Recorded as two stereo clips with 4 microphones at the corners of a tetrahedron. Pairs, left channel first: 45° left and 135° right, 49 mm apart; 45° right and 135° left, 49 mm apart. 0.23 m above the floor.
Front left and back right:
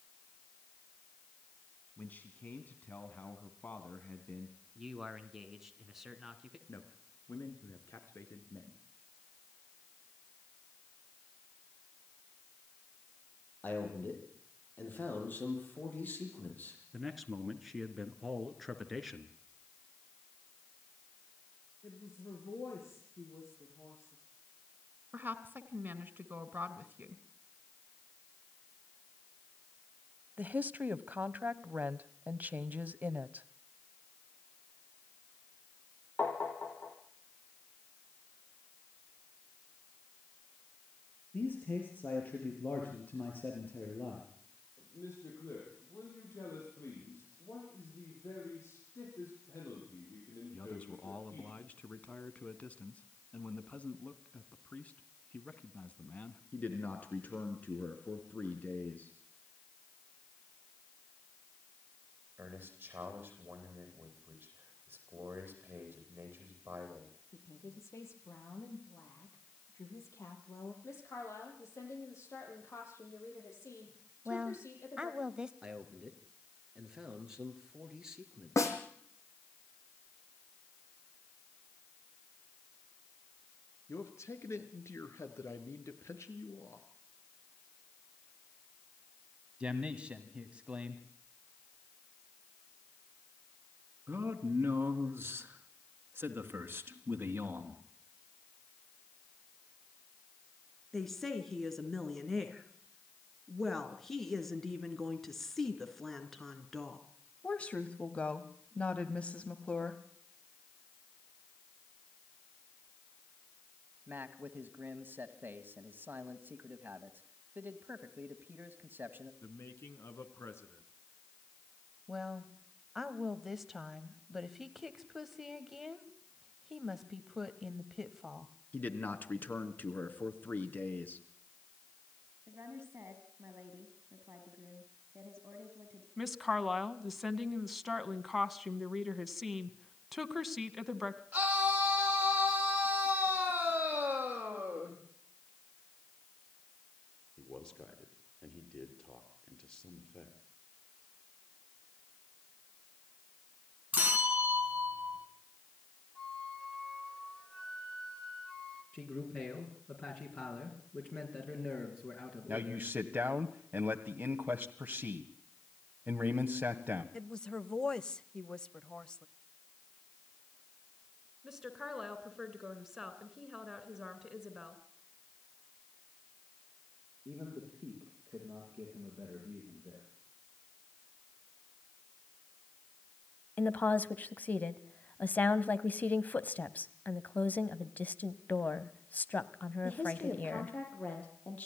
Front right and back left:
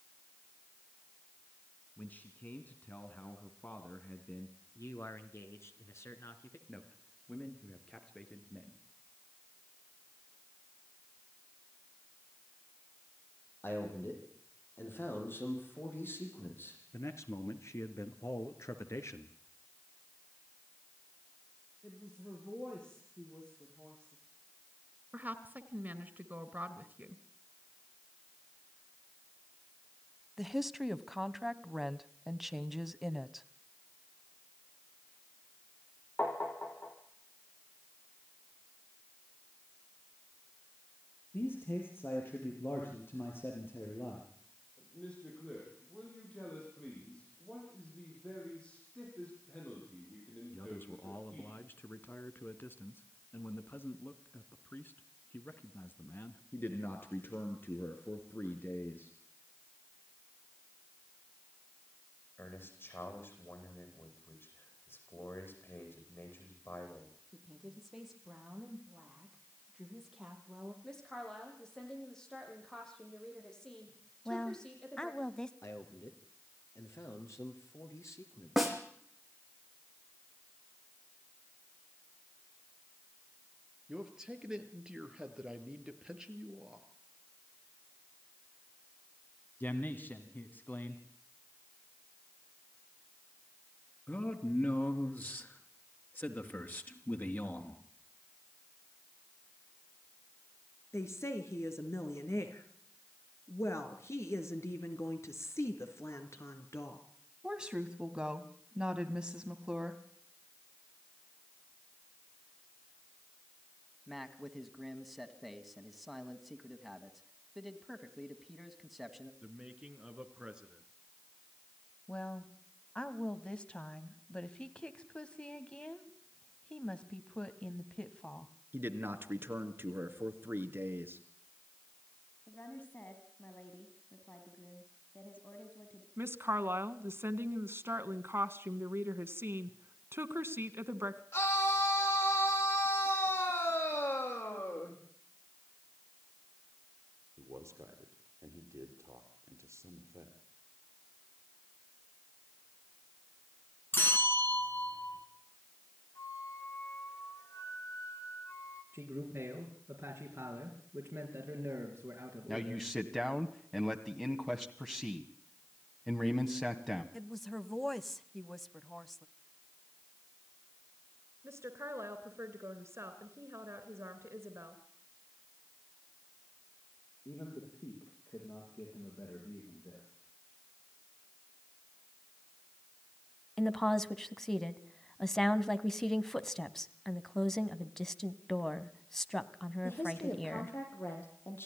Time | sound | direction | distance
2.0 | a man speaking | 5° left | 2.5 m
4.8 | a man speaking | 50° right | 3 m
6.7 | a man speaking | 30° left | 4 m
13.6 | a man speaking | 5° right | 8.5 m
16.9 | a man speaking | 40° right | 2.5 m
21.8 | a woman speaking | 30° left | 5.5 m
25.1 | a woman speaking | 175° right | 2.0 m
30.4 | a woman speaking | 145° right | 1.2 m
36.2 | tapping | straight ahead | 6 m
41.3 | a man speaking | straight ahead | 5.5 m
44.8 | a man speaking | 25° left | 9.5 m
50.5 | a man speaking | 5° right | 2.5 m
56.5 | a man speaking | 5° right | 3 m
62.4 | a man speaking | 80° right | 10 m
67.3 | a woman speaking | 55° left | 6.5 m
70.8 | a woman speaking | 35° left | 9.5 m
74.2 | a woman speaking | 90° right | 1.2 m
75.6 | a man speaking | 55° right | 4 m
78.6 | a snare drum | 50° left | 4.5 m
83.9 | a man speaking | 60° left | 4 m
89.6 | a man speaking | 75° right | 2 m
94.1 | a man speaking | 90° right | 3.5 m
100.9 | a woman speaking | 35° right | 3.5 m
107.4 | a woman speaking | 80° left | 1.7 m
114.1 | a man speaking | 135° right | 1.9 m
119.4 | a man speaking | 60° left | 3.5 m
122.1 | a woman speaking | 50° right | 1.6 m
128.7 | a man speaking | 95° left | 3 m
132.5 | a woman speaking | 95° right | 6 m
136.2 | a woman speaking | 140° left | 1.7 m
141.3 | a scream | 75° right | 9 m
147.4 | a man speaking | 115° left | 4.5 m
153.9 | a bell | 80° right | 3.5 m
156.2 | a flute | 25° right | 2.5 m
158.9 | a man speaking | 100° left | 4 m
162.5 | a man speaking | 125° right | 1.5 m
167.1 | a woman speaking | 35° left | 1.0 m
171.4 | a woman speaking | 145° left | 2.5 m
177.2 | a man speaking | 65° right | 8.5 m
183.6 | a woman speaking | 30° left | 1.4 m
189.8 | a woman speaking | 5° right | 6.5 m